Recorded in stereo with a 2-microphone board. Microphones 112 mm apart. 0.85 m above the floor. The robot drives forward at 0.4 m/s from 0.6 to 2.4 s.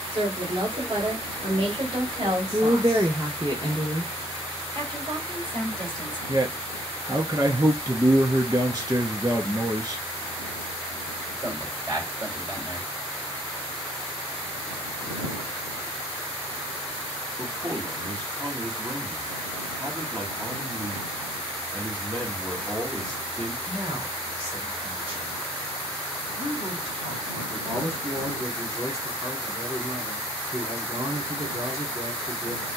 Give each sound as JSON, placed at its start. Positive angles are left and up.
{"t": 0.1, "sound": "a woman speaking", "side_deg": -50, "distance_m": 1.9}
{"t": 2.5, "sound": "a woman speaking", "side_deg": -40, "distance_m": 0.8}
{"t": 4.8, "sound": "a woman speaking", "side_deg": -45, "distance_m": 2.5}
{"t": 6.3, "sound": "a man speaking", "side_deg": -35, "distance_m": 1.2}
{"t": 11.4, "sound": "a man speaking", "side_deg": -40, "distance_m": 2.0}
{"t": 17.4, "sound": "a man speaking", "side_deg": -50, "distance_m": 2.0}
{"t": 23.7, "sound": "a woman speaking", "side_deg": -70, "distance_m": 2.5}
{"t": 27.5, "sound": "a man speaking", "side_deg": -60, "distance_m": 1.5}